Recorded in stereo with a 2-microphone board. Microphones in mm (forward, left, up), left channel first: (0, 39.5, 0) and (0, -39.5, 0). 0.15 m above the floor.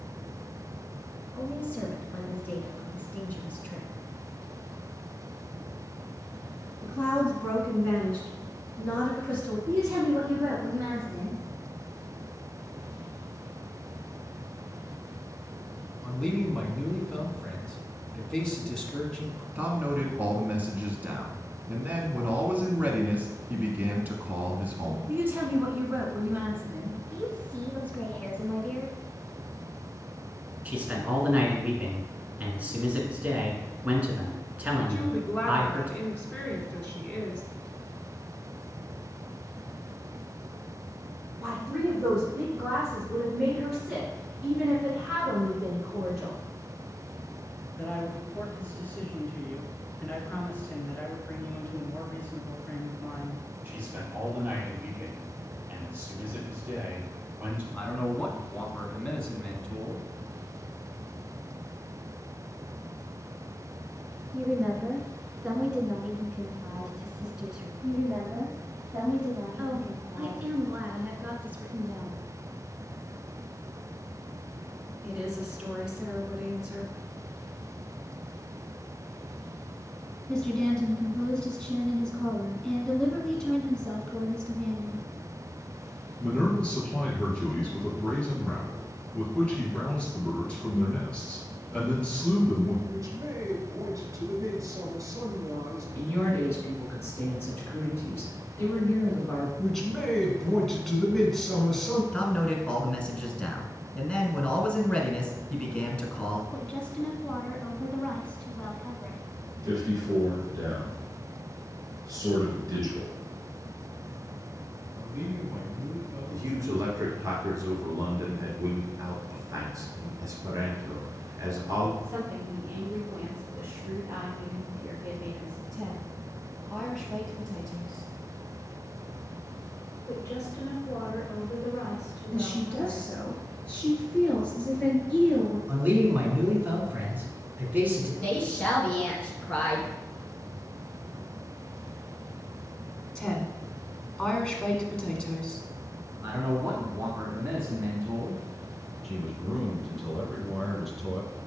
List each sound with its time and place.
1.4 s a woman speaking: 25° left (ahead or behind), 1.4 m
6.8 s a woman speaking: 20° left (ahead or behind), 1.8 m
9.7 s a woman speaking: 35° right (ahead or behind), 2.5 m
16.0 s a man speaking: 15° left (ahead or behind), 1.3 m
19.6 s a man speaking: 25° right (ahead or behind), 1.1 m
25.1 s a woman speaking: 25° right (ahead or behind), 1.6 m
27.1 s a woman speaking: 25° left (ahead or behind), 1.2 m
30.6 s a man speaking: 20° right (ahead or behind), 1.5 m
34.9 s a woman speaking: 25° left (ahead or behind), 1.3 m
41.4 s a woman speaking: 5° right (ahead or behind), 3 m
47.8 s a man speaking: 25° left (ahead or behind), 2 m
53.6 s a man speaking: 20° right (ahead or behind), 3.5 m
57.7 s a man speaking: 20° left (ahead or behind), 1.1 m
64.3 s a woman speaking: 10° right (ahead or behind), 1.6 m
67.8 s a woman speaking: 15° right (ahead or behind), 3 m
69.6 s a woman speaking: 25° right (ahead or behind), 1.4 m
75.0 s a woman speaking: 10° right (ahead or behind), 1.9 m
80.3 s a woman speaking: 10° left (ahead or behind), 1.1 m
86.2 s a man speaking: 15° left (ahead or behind), 3 m
92.9 s a man speaking: 50° right (ahead or behind), 2 m
96.0 s a man speaking: 30° left (ahead or behind), 1.9 m
99.6 s a man speaking: 5° left (ahead or behind), 1.6 m
102.1 s a man speaking: 15° left (ahead or behind), 1.2 m
106.5 s a woman speaking: 20° left (ahead or behind), 1.1 m
109.6 s a man speaking: 45° right (ahead or behind), 2 m
114.9 s a man speaking: 30° right (ahead or behind), 3 m
116.3 s a man speaking: 50° right (ahead or behind), 2 m
122.0 s a woman speaking: 30° right (ahead or behind), 3 m
125.7 s a woman speaking: 5° left (ahead or behind), 3 m
130.1 s a woman speaking: 45° left (ahead or behind), 2.0 m
132.3 s a woman speaking: 15° left (ahead or behind), 2.5 m
135.7 s a man speaking: 25° right (ahead or behind), 1.7 m
138.2 s a woman speaking: 20° left (ahead or behind), 1.6 m
143.2 s a woman speaking: 15° left (ahead or behind), 1.1 m
146.2 s a man speaking: 35° right (ahead or behind), 1.2 m
149.0 s a man speaking: 5° left (ahead or behind), 1.5 m